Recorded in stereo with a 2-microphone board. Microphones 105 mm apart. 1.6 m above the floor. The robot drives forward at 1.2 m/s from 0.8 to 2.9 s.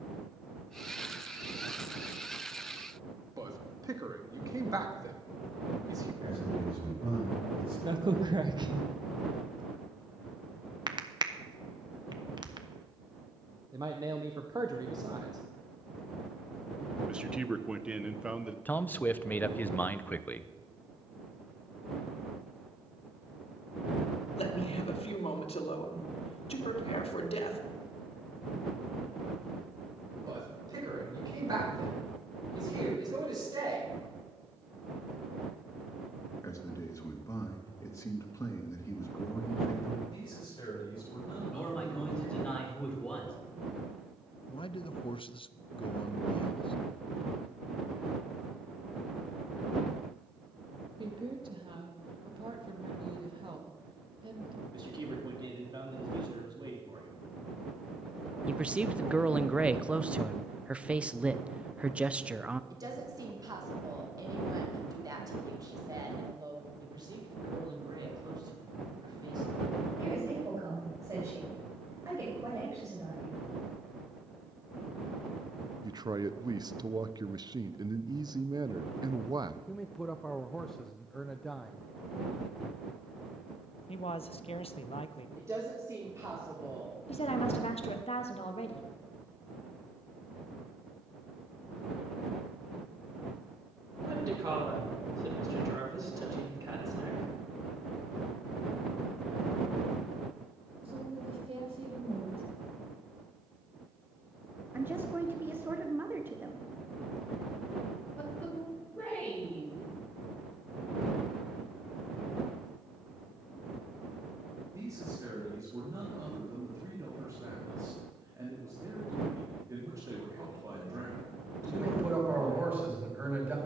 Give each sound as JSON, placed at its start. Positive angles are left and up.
{"t": 3.4, "sound": "a man speaking", "side_deg": -35, "distance_m": 2.0}
{"t": 6.2, "sound": "a man speaking", "side_deg": -65, "distance_m": 5.0}
{"t": 7.8, "sound": "a crack", "side_deg": -45, "distance_m": 1.1}
{"t": 13.7, "sound": "a man speaking", "side_deg": -40, "distance_m": 1.1}
{"t": 17.1, "sound": "a man speaking", "side_deg": -10, "distance_m": 1.0}
{"t": 18.6, "sound": "a man speaking", "side_deg": 20, "distance_m": 0.8}
{"t": 24.4, "sound": "a man speaking", "side_deg": 75, "distance_m": 2.5}
{"t": 30.3, "sound": "a man speaking", "side_deg": -40, "distance_m": 7.5}
{"t": 36.4, "sound": "a man speaking", "side_deg": 25, "distance_m": 2.0}
{"t": 40.1, "sound": "a man speaking", "side_deg": 40, "distance_m": 9.0}
{"t": 41.5, "sound": "a man speaking", "side_deg": 10, "distance_m": 5.0}
{"t": 44.5, "sound": "a man speaking", "side_deg": 60, "distance_m": 0.7}
{"t": 51.0, "sound": "a woman speaking", "side_deg": -55, "distance_m": 3.0}
{"t": 54.7, "sound": "a man speaking", "side_deg": -45, "distance_m": 4.0}
{"t": 58.5, "sound": "a man speaking", "side_deg": -10, "distance_m": 0.7}
{"t": 62.7, "sound": "a woman speaking", "side_deg": -35, "distance_m": 2.5}
{"t": 66.8, "sound": "a man speaking", "side_deg": -45, "distance_m": 5.5}
{"t": 70.0, "sound": "a woman speaking", "side_deg": -30, "distance_m": 9.0}
{"t": 75.8, "sound": "a man speaking", "side_deg": -40, "distance_m": 0.7}
{"t": 79.7, "sound": "a man speaking", "side_deg": 5, "distance_m": 0.6}
{"t": 83.9, "sound": "a man speaking", "side_deg": 70, "distance_m": 1.0}
{"t": 85.4, "sound": "a woman speaking", "side_deg": -30, "distance_m": 3.5}
{"t": 87.1, "sound": "a woman speaking", "side_deg": 85, "distance_m": 1.2}
{"t": 94.1, "sound": "a woman speaking", "side_deg": -35, "distance_m": 6.0}
{"t": 100.8, "sound": "a woman speaking", "side_deg": -70, "distance_m": 6.5}
{"t": 104.7, "sound": "a woman speaking", "side_deg": -20, "distance_m": 1.1}
{"t": 108.2, "sound": "a woman speaking", "side_deg": 15, "distance_m": 5.5}
{"t": 114.7, "sound": "a man speaking", "side_deg": -35, "distance_m": 3.5}
{"t": 121.7, "sound": "a man speaking", "side_deg": -20, "distance_m": 6.5}